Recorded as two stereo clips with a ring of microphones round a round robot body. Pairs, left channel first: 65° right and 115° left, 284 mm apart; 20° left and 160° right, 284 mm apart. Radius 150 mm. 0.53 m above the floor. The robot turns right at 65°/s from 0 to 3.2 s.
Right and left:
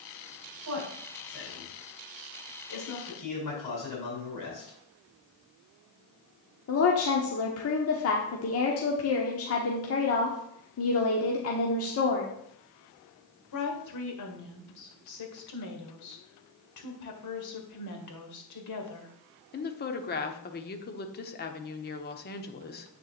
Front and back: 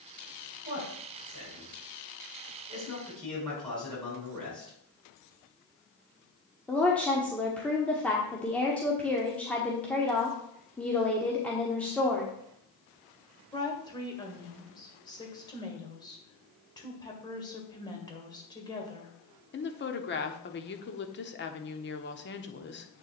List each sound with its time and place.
0.7 s a man speaking: 140° left, 5.5 m; by 4.7 s 50° right, 5.5 m
6.7 s a woman speaking: 60° right, 1.3 m
13.5 s a woman speaking: 55° right, 2 m
19.5 s a woman speaking: 20° right, 1.1 m